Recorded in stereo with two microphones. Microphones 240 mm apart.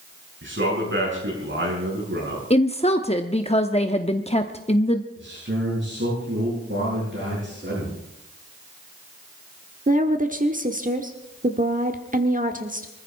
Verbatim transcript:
He saw the basket lying on the ground. Insulted because they had been kept in the stern, sulky old father died suddenly. There were the two sisters, the bride and the artist,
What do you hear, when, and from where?
0.4 s a man speaking: 55° right (ahead or behind), 6 m
2.5 s a woman speaking: 25° left (ahead or behind), 0.8 m
5.2 s a man speaking: 50° right (ahead or behind), 8.5 m
9.9 s a woman speaking: 35° right (ahead or behind), 1.1 m